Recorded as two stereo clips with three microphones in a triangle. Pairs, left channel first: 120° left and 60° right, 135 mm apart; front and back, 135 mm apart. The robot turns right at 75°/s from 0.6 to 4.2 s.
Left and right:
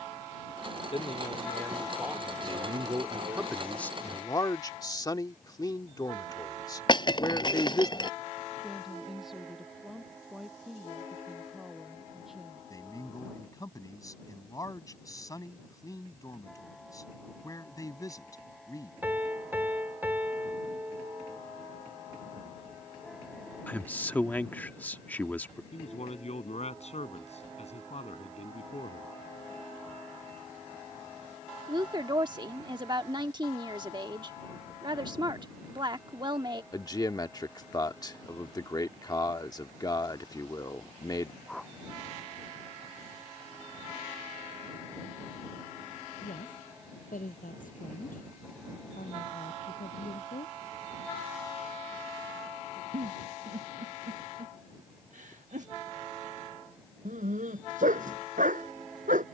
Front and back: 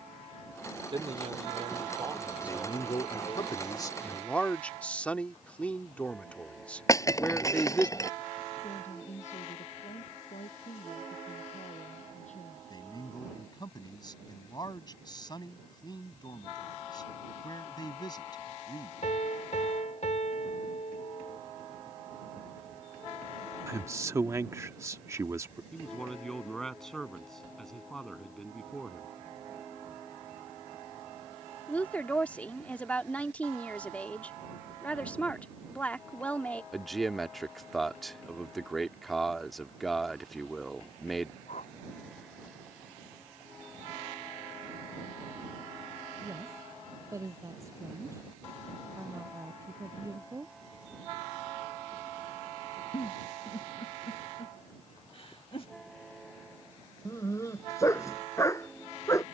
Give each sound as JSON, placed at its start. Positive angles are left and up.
{"t": 0.9, "sound": "a man speaking", "azimuth_deg": 140}
{"t": 2.5, "sound": "a man speaking", "azimuth_deg": -55}
{"t": 6.9, "sound": "breaking glass", "azimuth_deg": 65}
{"t": 8.6, "sound": "a woman speaking", "azimuth_deg": 30}
{"t": 12.7, "sound": "a man speaking", "azimuth_deg": 60}
{"t": 19.0, "sound": "a piano", "azimuth_deg": 15}
{"t": 23.7, "sound": "a man speaking", "azimuth_deg": 170}
{"t": 25.7, "sound": "a man speaking", "azimuth_deg": 85}
{"t": 31.7, "sound": "a woman speaking", "azimuth_deg": -70}
{"t": 36.7, "sound": "a man speaking", "azimuth_deg": 90}
{"t": 41.5, "sound": "a whoosh", "azimuth_deg": 30}
{"t": 46.2, "sound": "a woman speaking", "azimuth_deg": 110}
{"t": 52.9, "sound": "a giggle", "azimuth_deg": -45}
{"t": 57.0, "sound": "a dog barking", "azimuth_deg": -65}